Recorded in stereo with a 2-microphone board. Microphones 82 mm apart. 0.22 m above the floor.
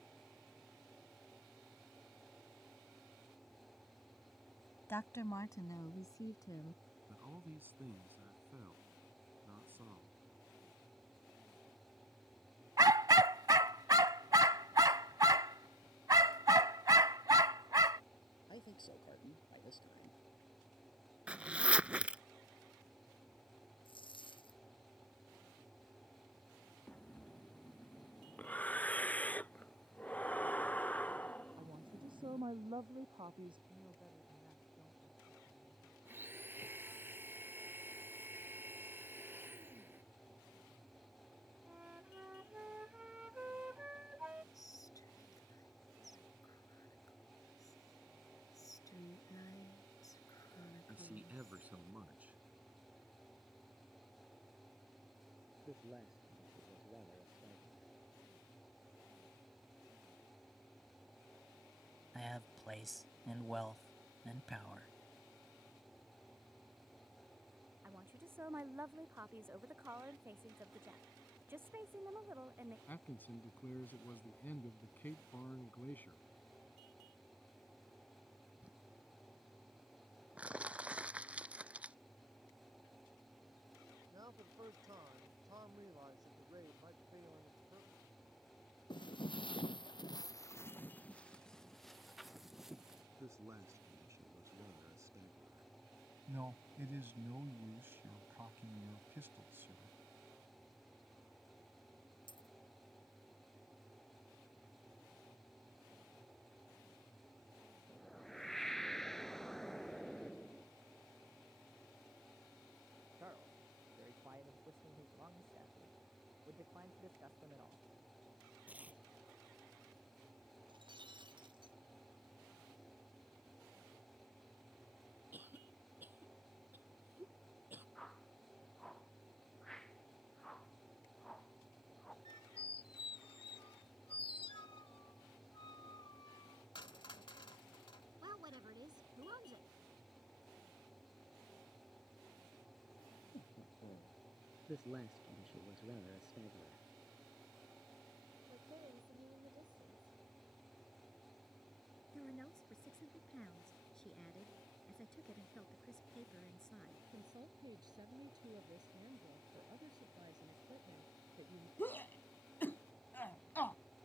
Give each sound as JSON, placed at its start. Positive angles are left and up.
{"t": 4.9, "sound": "a woman speaking", "side_deg": 25}
{"t": 7.1, "sound": "a man speaking", "side_deg": -25}
{"t": 12.8, "sound": "a dog barking", "side_deg": -50}
{"t": 18.5, "sound": "a man speaking", "side_deg": 70}
{"t": 21.3, "sound": "a zipper", "side_deg": -15}
{"t": 23.9, "sound": "a dropped coin", "side_deg": 85}
{"t": 26.9, "sound": "breathing", "side_deg": 15}
{"t": 31.6, "sound": "a woman speaking", "side_deg": -75}
{"t": 33.7, "sound": "a woman speaking", "side_deg": 10}
{"t": 36.0, "sound": "a blender", "side_deg": -25}
{"t": 41.7, "sound": "a flute", "side_deg": -15}
{"t": 44.5, "sound": "whispering", "side_deg": 45}
{"t": 50.9, "sound": "a man speaking", "side_deg": -20}
{"t": 55.6, "sound": "a man speaking", "side_deg": -10}
{"t": 62.1, "sound": "a man speaking", "side_deg": 0}
{"t": 67.8, "sound": "a woman speaking", "side_deg": -25}
{"t": 72.9, "sound": "a man speaking", "side_deg": 25}
{"t": 78.6, "sound": "crumpling", "side_deg": -15}
{"t": 84.1, "sound": "a man speaking", "side_deg": -45}
{"t": 88.9, "sound": "footsteps", "side_deg": 65}
{"t": 93.2, "sound": "a man speaking", "side_deg": -35}
{"t": 96.3, "sound": "a man speaking", "side_deg": -25}
{"t": 102.3, "sound": "a dropped coin", "side_deg": 75}
{"t": 107.9, "sound": "a whoosh", "side_deg": 5}
{"t": 113.2, "sound": "a man speaking", "side_deg": -30}
{"t": 118.7, "sound": "tearing paper", "side_deg": -20}
{"t": 120.7, "sound": "breaking glass", "side_deg": -75}
{"t": 125.3, "sound": "a cough", "side_deg": -25}
{"t": 128.0, "sound": "a whoosh", "side_deg": 10}
{"t": 132.2, "sound": "a squeak", "side_deg": 75}
{"t": 138.2, "sound": "a woman speaking", "side_deg": -60}
{"t": 143.0, "sound": "laughter", "side_deg": 80}
{"t": 144.7, "sound": "a man speaking", "side_deg": -10}
{"t": 148.5, "sound": "a woman speaking", "side_deg": -65}
{"t": 152.1, "sound": "a woman speaking", "side_deg": 5}
{"t": 157.1, "sound": "a woman speaking", "side_deg": -55}
{"t": 161.8, "sound": "a shout", "side_deg": 25}